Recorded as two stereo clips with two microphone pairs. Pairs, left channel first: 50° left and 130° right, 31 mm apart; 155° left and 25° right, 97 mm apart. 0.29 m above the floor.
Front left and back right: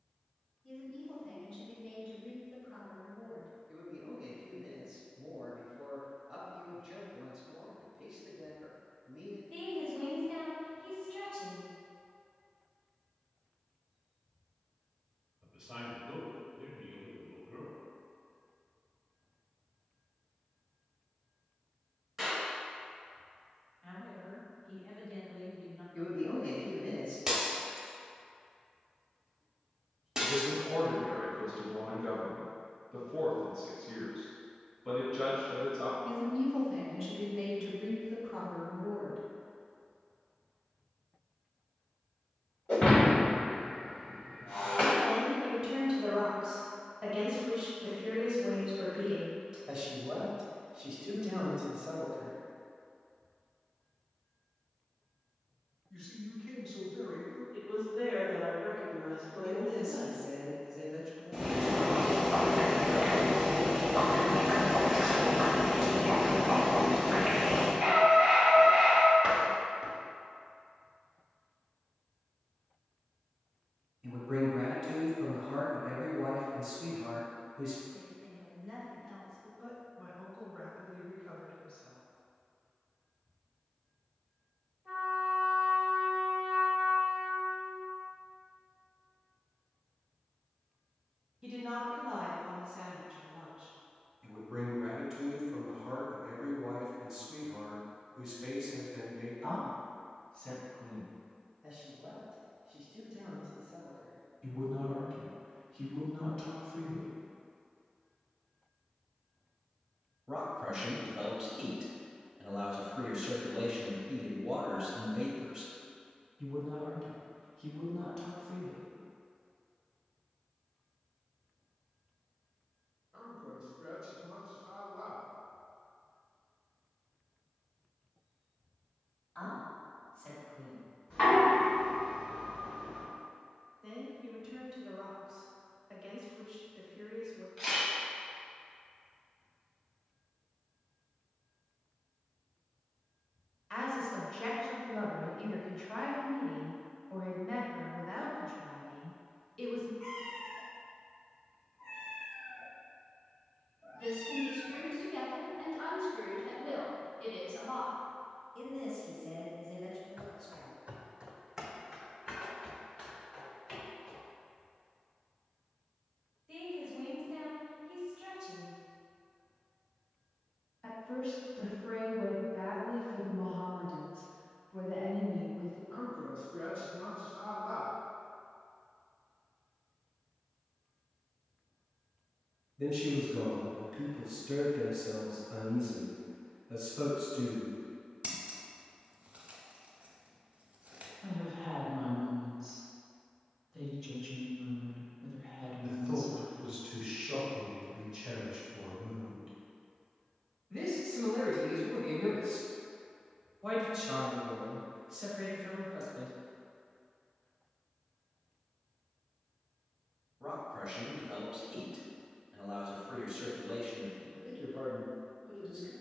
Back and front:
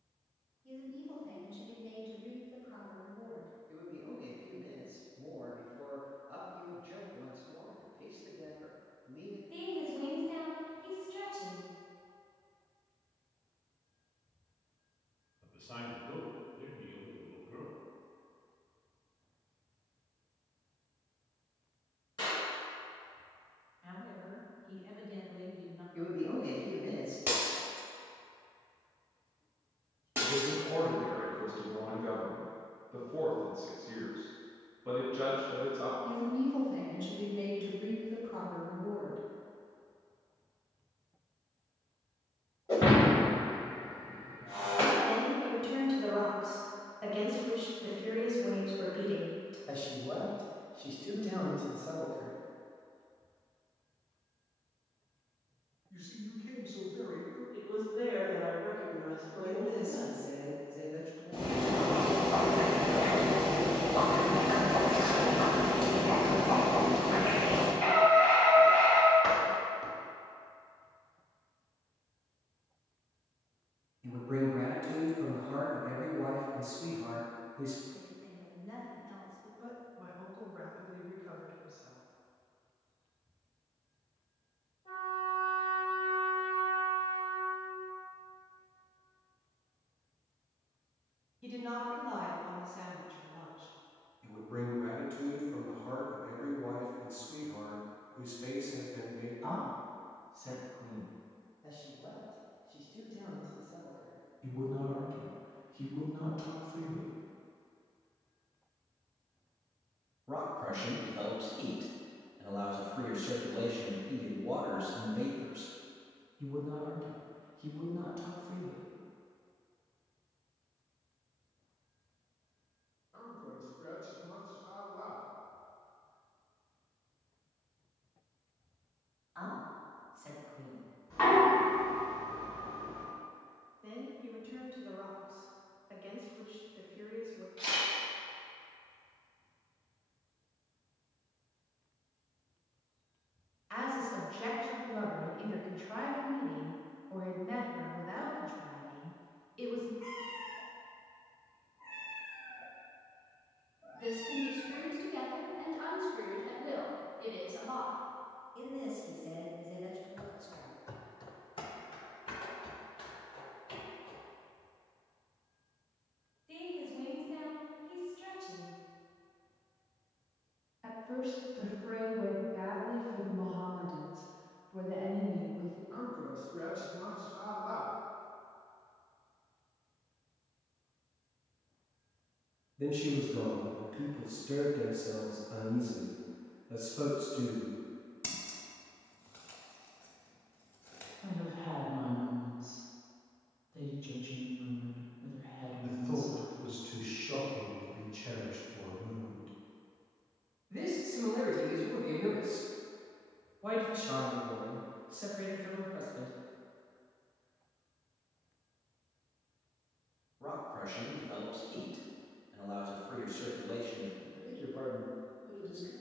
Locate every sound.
0.6 s a woman speaking: 85° left, 1.9 m; by 3.5 s 105° left, 3.5 m
3.7 s a man speaking: 70° right, 0.9 m
9.5 s a woman speaking: 75° left, 1.9 m
15.4 s a man speaking: 170° right, 0.9 m
22.2 s a clap: 145° left, 1.9 m
23.8 s a woman speaking: 45° left, 1.2 m
25.9 s a man speaking: 85° left, 1.9 m
27.3 s breaking glass: 70° right, 0.6 m
30.2 s a man speaking: 15° right, 1.6 m
36.0 s a woman speaking: 145° left, 1.7 m
42.7 s breaking glass: 100° left, 2.0 m
45.0 s a woman speaking: 110° right, 1.2 m
49.7 s a man speaking: 155° right, 0.9 m
55.9 s a man speaking: 110° left, 1.2 m
57.5 s a woman speaking: 110° left, 1.9 m
59.4 s a woman speaking: 145° left, 0.9 m
61.3 s boiling: 145° left, 1.8 m
67.8 s a scream: 155° right, 0.9 m
69.2 s a door slam: 115° right, 0.6 m
74.0 s a man speaking: 45° right, 1.2 m
77.9 s a woman speaking: 125° left, 1.5 m
79.6 s a woman speaking: 45° left, 1.1 m
84.8 s a trumpet: 160° left, 0.9 m
91.4 s a woman speaking: 90° right, 1.3 m
94.2 s a man speaking: 140° left, 0.9 m
99.4 s a woman speaking: 5° left, 1.8 m
101.6 s a man speaking: 165° left, 1.2 m
104.4 s a man speaking: 105° left, 1.6 m
110.3 s a man speaking: 80° right, 1.2 m
116.4 s a man speaking: 10° left, 1.6 m
123.1 s a man speaking: 160° left, 1.0 m
129.3 s a woman speaking: 55° left, 1.2 m
131.1 s knocking: 95° left, 1.7 m
133.8 s a woman speaking: 65° right, 0.9 m
137.6 s a camera shutter: 135° left, 1.8 m
143.7 s a woman speaking: 80° left, 0.9 m
150.0 s a cat meowing: 90° left, 1.9 m
153.9 s a woman speaking: 40° left, 1.1 m
158.6 s a woman speaking: 85° left, 1.0 m
160.2 s running footsteps: 110° right, 0.7 m; by 164.3 s 120° left, 2 m
166.5 s a woman speaking: 105° right, 1.3 m
170.8 s a woman speaking: 60° left, 1.5 m
175.9 s a man speaking: 85° left, 1.9 m
182.8 s a man speaking: 60° right, 1.4 m
188.2 s scissors: 140° right, 0.5 m
191.2 s a woman speaking: 140° left, 0.9 m
195.8 s a man speaking: 135° right, 1.1 m
200.7 s a man speaking: 20° right, 1.3 m
203.6 s a man speaking: 65° right, 0.9 m
210.4 s a man speaking: straight behind, 1.2 m
214.3 s a man speaking: 165° left, 1.1 m